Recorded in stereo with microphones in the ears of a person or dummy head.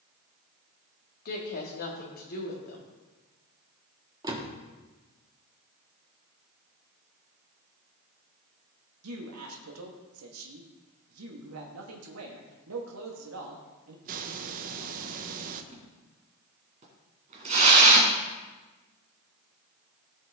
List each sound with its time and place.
1.2 s a woman speaking: 55° left (ahead or behind), 1.9 m
4.2 s a door slam: 25° right (ahead or behind), 1.2 m
9.0 s a man speaking: 75° right (ahead or behind), 1.3 m
14.1 s a hiss: 50° right (ahead or behind), 0.9 m
15.7 s a splash: 50° right (ahead or behind), 2 m